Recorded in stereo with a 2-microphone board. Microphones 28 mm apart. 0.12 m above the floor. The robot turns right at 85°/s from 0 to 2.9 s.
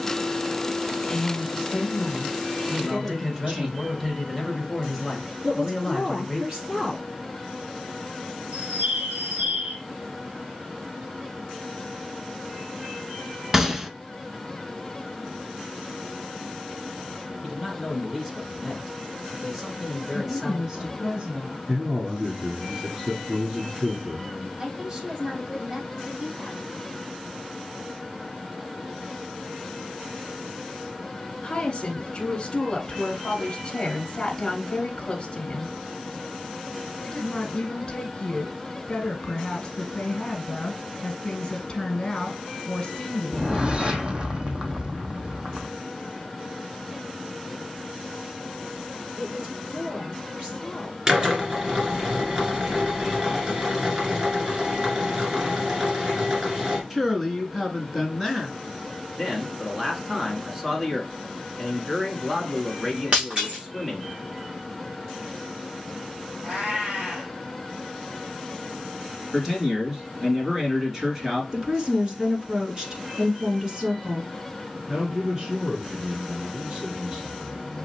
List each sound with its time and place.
1.1 s a woman speaking: 130° left, 3 m; by 3.7 s 80° right, 3 m
2.7 s a man speaking: 25° right (ahead or behind), 2 m; by 6.4 s 15° right (ahead or behind), 2 m
5.4 s a woman speaking: 30° right (ahead or behind), 4 m
8.5 s a bird: 50° right (ahead or behind), 1.9 m
13.5 s a gunshot: 15° right (ahead or behind), 0.6 m
17.4 s a man speaking: 15° right (ahead or behind), 1.7 m
20.1 s a woman speaking: 35° right (ahead or behind), 3.5 m
21.7 s a man speaking: 35° right (ahead or behind), 1.5 m
24.6 s a woman speaking: 35° right (ahead or behind), 4 m
31.4 s a woman speaking: 25° left (ahead or behind), 1.4 m
37.0 s a woman speaking: 35° left (ahead or behind), 1.6 m
43.3 s a whoosh: 45° right (ahead or behind), 0.9 m
49.2 s a woman speaking: 45° right (ahead or behind), 3 m
51.1 s a drill: 35° right (ahead or behind), 1.7 m
56.9 s a man speaking: 10° right (ahead or behind), 1.2 m
59.2 s a man speaking: 10° right (ahead or behind), 1.5 m
63.1 s breaking glass: 55° right (ahead or behind), 3 m
66.4 s a cat meowing: 70° right (ahead or behind), 2.5 m
69.3 s a man speaking: 15° right (ahead or behind), 2.5 m
71.5 s a woman speaking: 35° right (ahead or behind), 1.8 m
74.9 s a man speaking: 25° right (ahead or behind), 1.8 m